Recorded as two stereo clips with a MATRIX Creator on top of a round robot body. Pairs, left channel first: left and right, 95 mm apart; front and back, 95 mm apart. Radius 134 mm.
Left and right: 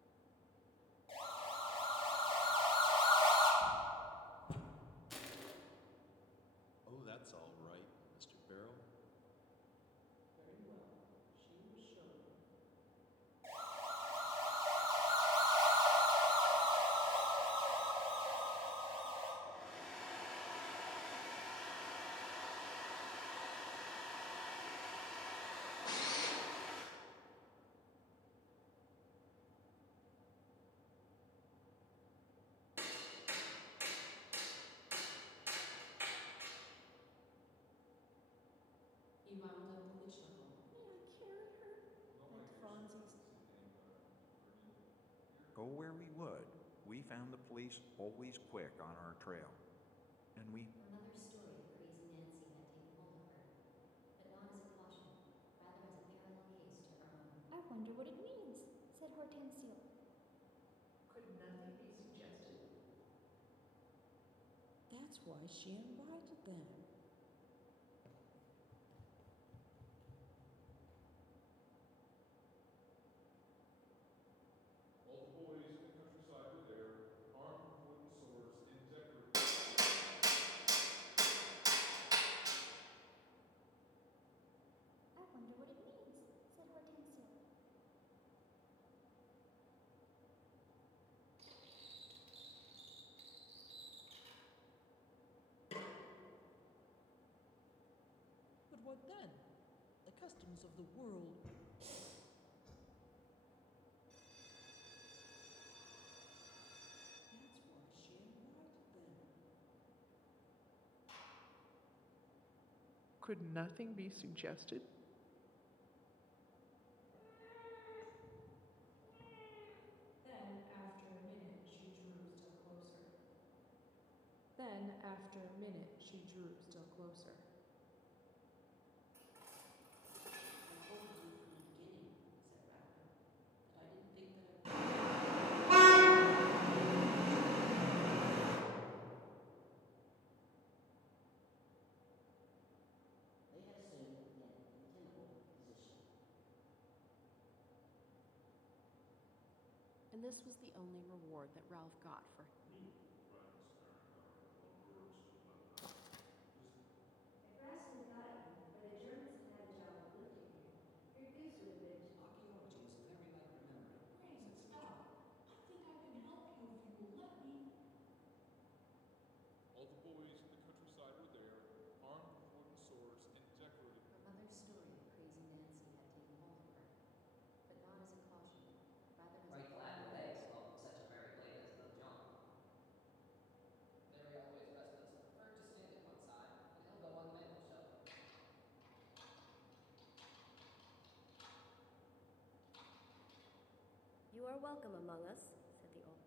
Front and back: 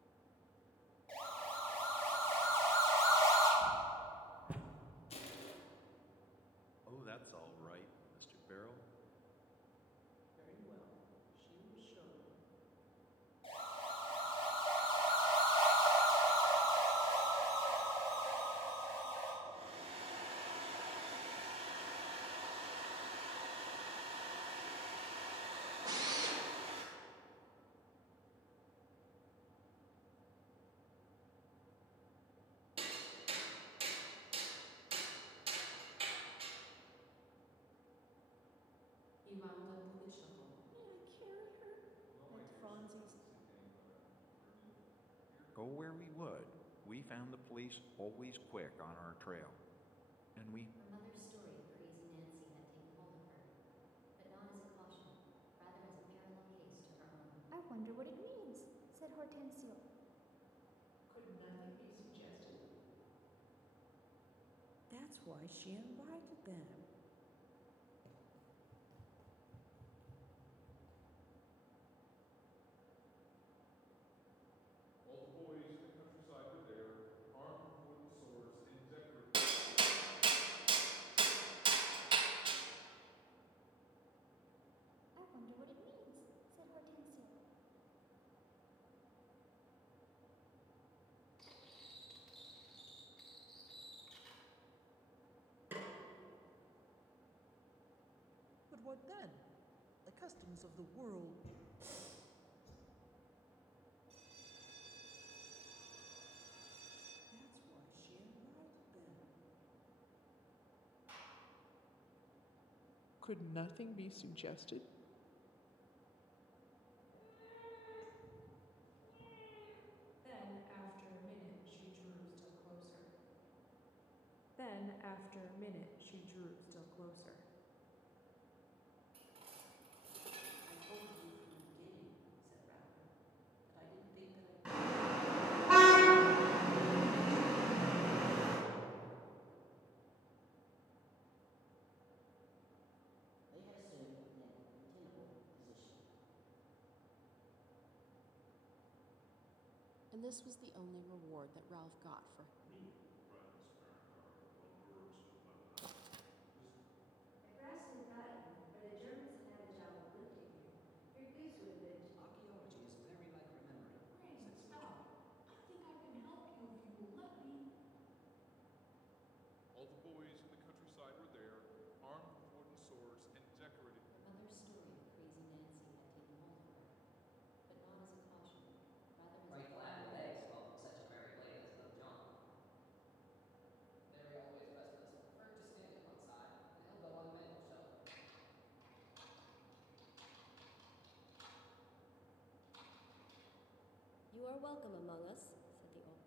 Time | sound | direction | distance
1.1 | a siren | 80° left | 4 m
3.6 | a whoosh | 105° left | 1.4 m
5.1 | crushing | straight ahead | 1.8 m
6.9 | a man speaking | 70° left | 1.0 m
10.3 | a woman speaking | 90° right | 3 m
13.4 | a siren | 25° right | 4 m
19.4 | a hair dryer | 175° left | 0.7 m
25.9 | a drill | 135° left | 2.5 m
32.8 | hammering | 160° right | 1.8 m
39.2 | a woman speaking | 70° left | 4.5 m
40.7 | a woman speaking | 135° right | 1.7 m
42.1 | a man speaking | 75° right | 2.5 m
45.5 | a man speaking | 55° left | 0.8 m
50.8 | a woman speaking | 105° left | 5 m
57.5 | a woman speaking | 120° right | 1.0 m
61.1 | a woman speaking | 25° right | 4.5 m
64.9 | a woman speaking | 115° right | 1.0 m
68.0 | running footsteps | 170° left | 1.3 m
75.0 | a man speaking | 70° right | 2.5 m
79.3 | hammering | 145° right | 1.2 m
85.2 | a woman speaking | 135° right | 1.7 m
91.4 | cutlery clinking | 85° right | 1.5 m
95.7 | a snare drum | 110° left | 4 m
98.7 | a woman speaking | 120° left | 0.7 m
100.4 | a whoosh | 10° left | 2 m
101.8 | breathing | 110° right | 0.7 m
104.1 | a bell | 170° left | 2.0 m
107.3 | a woman speaking | 115° left | 2.5 m
111.1 | a gunshot | 110° left | 6 m
113.2 | a woman speaking | 15° right | 0.5 m
117.0 | a cat meowing | 20° left | 1.2 m
120.2 | a woman speaking | 85° left | 6 m
124.6 | a woman speaking | 60° right | 1.0 m
129.1 | dishes clattering | 155° right | 2 m
130.7 | a woman speaking | 110° right | 3 m
134.7 | a car horn | 100° right | 5 m
143.5 | a man speaking | 135° left | 2.5 m
150.1 | a woman speaking | 160° right | 0.6 m
152.6 | a man speaking | 100° left | 6.5 m
155.8 | crumpling | 140° left | 0.6 m
157.4 | a woman speaking | 95° left | 5 m
162.2 | a man speaking | 80° left | 3.5 m
164.1 | a woman speaking | 100° right | 4.5 m
169.7 | a man speaking | 95° right | 1.1 m
174.1 | a woman speaking | 35° right | 2.5 m
179.5 | a man speaking | 55° left | 3.5 m
184.1 | a man speaking | 55° right | 7 m
188.1 | typing on a keyboard | 120° left | 6 m
194.3 | a woman speaking | 20° left | 0.8 m